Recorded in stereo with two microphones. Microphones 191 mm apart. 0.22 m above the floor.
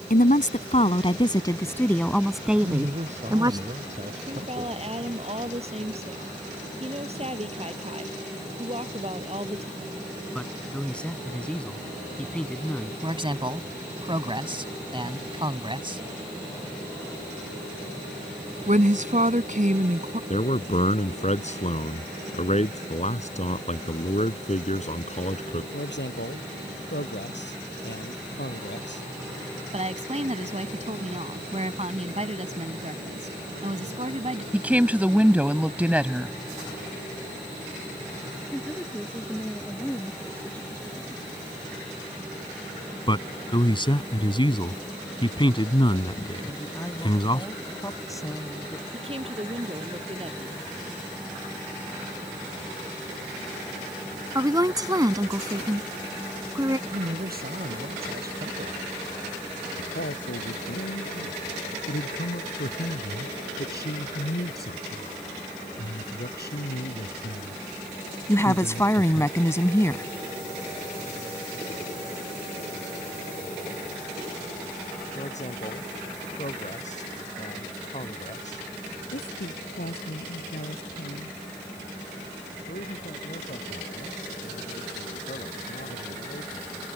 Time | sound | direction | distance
0.1 | a woman speaking | 50° left (ahead or behind) | ?
2.6 | a man speaking | 40° right (ahead or behind) | ?
4.3 | a woman speaking | 35° right (ahead or behind) | ?
10.3 | a man speaking | 5° left (ahead or behind) | ?
13.0 | a man speaking | 25° right (ahead or behind) | ?
18.7 | a woman speaking | 40° right (ahead or behind) | ?
20.3 | a man speaking | 40° left (ahead or behind) | ?
25.7 | a man speaking | 65° left (ahead or behind) | ?
29.7 | a woman speaking | 35° right (ahead or behind) | ?
34.5 | a woman speaking | 10° right (ahead or behind) | ?
38.5 | a woman speaking | 5° left (ahead or behind) | ?
43.1 | a man speaking | 25° left (ahead or behind) | ?
46.5 | a man speaking | 15° left (ahead or behind) | ?
48.9 | a woman speaking | 30° right (ahead or behind) | ?
54.4 | a woman speaking | 20° right (ahead or behind) | ?
56.9 | a man speaking | 50° right (ahead or behind) | ?
59.8 | a man speaking | 75° left (ahead or behind) | ?
61.9 | a man speaking | 60° left (ahead or behind) | ?
68.3 | a woman speaking | 15° left (ahead or behind) | ?
75.2 | a man speaking | 35° left (ahead or behind) | ?
79.1 | a woman speaking | 60° left (ahead or behind) | ?
82.7 | a man speaking | 50° left (ahead or behind) | ?